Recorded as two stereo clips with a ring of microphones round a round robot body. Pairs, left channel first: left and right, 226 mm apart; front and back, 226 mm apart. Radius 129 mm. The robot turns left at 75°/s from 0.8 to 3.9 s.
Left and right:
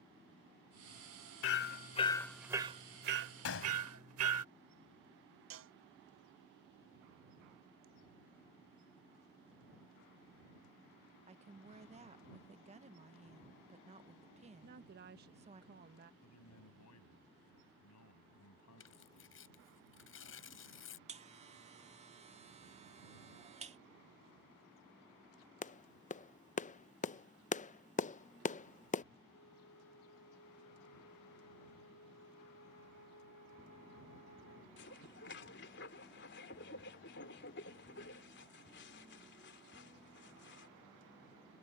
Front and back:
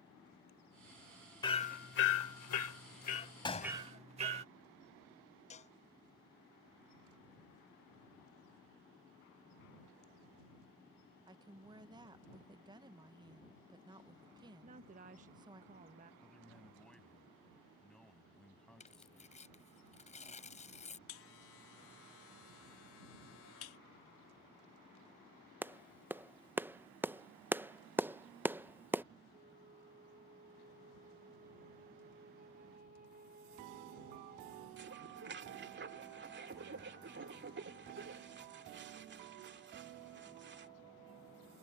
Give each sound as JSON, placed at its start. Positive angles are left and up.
{"t": 1.4, "sound": "hammering", "azimuth_deg": 70}
{"t": 3.5, "sound": "a gunshot", "azimuth_deg": 70}
{"t": 5.5, "sound": "a cowbell", "azimuth_deg": -65}
{"t": 11.3, "sound": "a woman speaking", "azimuth_deg": -125}
{"t": 14.6, "sound": "a woman speaking", "azimuth_deg": -130}
{"t": 16.2, "sound": "a man speaking", "azimuth_deg": 85}
{"t": 18.8, "sound": "tearing paper", "azimuth_deg": 60}
{"t": 21.1, "sound": "a buzzer", "azimuth_deg": -30}
{"t": 25.6, "sound": "a clap", "azimuth_deg": 105}
{"t": 29.3, "sound": "a flute", "azimuth_deg": 130}
{"t": 34.8, "sound": "dishes clattering", "azimuth_deg": 140}